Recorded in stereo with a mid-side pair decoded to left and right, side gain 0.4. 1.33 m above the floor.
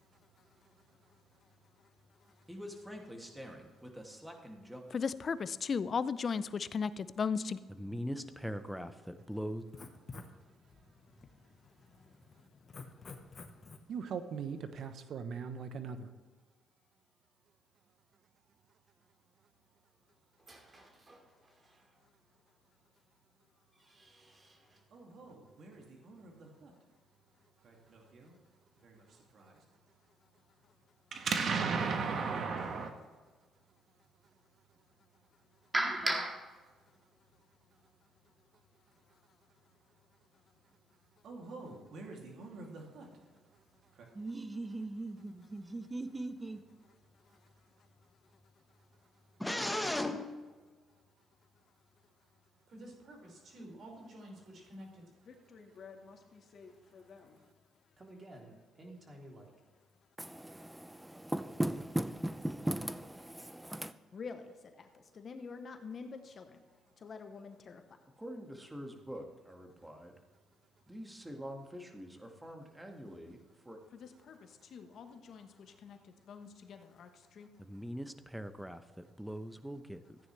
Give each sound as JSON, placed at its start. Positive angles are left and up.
{"t": 2.5, "sound": "a man speaking", "azimuth_deg": -5, "distance_m": 2.5}
{"t": 4.9, "sound": "a woman speaking", "azimuth_deg": 45, "distance_m": 0.5}
{"t": 7.7, "sound": "a woman speaking", "azimuth_deg": 0, "distance_m": 0.9}
{"t": 9.7, "sound": "writing", "azimuth_deg": 40, "distance_m": 1.3}
{"t": 13.9, "sound": "a man speaking", "azimuth_deg": -65, "distance_m": 1.1}
{"t": 20.4, "sound": "a squeak", "azimuth_deg": -30, "distance_m": 2.5}
{"t": 24.9, "sound": "a man speaking", "azimuth_deg": -60, "distance_m": 2.5}
{"t": 31.1, "sound": "an explosion", "azimuth_deg": -60, "distance_m": 1.3}
{"t": 35.7, "sound": "a clap", "azimuth_deg": -15, "distance_m": 2.0}
{"t": 41.2, "sound": "a man speaking", "azimuth_deg": -65, "distance_m": 3.0}
{"t": 44.1, "sound": "laughter", "azimuth_deg": -20, "distance_m": 0.9}
{"t": 49.4, "sound": "a scream", "azimuth_deg": 10, "distance_m": 1.5}
{"t": 52.7, "sound": "a woman speaking", "azimuth_deg": -55, "distance_m": 5.5}
{"t": 55.2, "sound": "a woman speaking", "azimuth_deg": 55, "distance_m": 1.9}
{"t": 58.0, "sound": "a man speaking", "azimuth_deg": -25, "distance_m": 3.5}
{"t": 60.2, "sound": "knocking", "azimuth_deg": -5, "distance_m": 0.5}
{"t": 64.1, "sound": "a woman speaking", "azimuth_deg": 50, "distance_m": 1.0}
{"t": 68.1, "sound": "a man speaking", "azimuth_deg": -10, "distance_m": 2.0}
{"t": 73.9, "sound": "a woman speaking", "azimuth_deg": 65, "distance_m": 1.3}
{"t": 77.6, "sound": "a woman speaking", "azimuth_deg": 0, "distance_m": 0.8}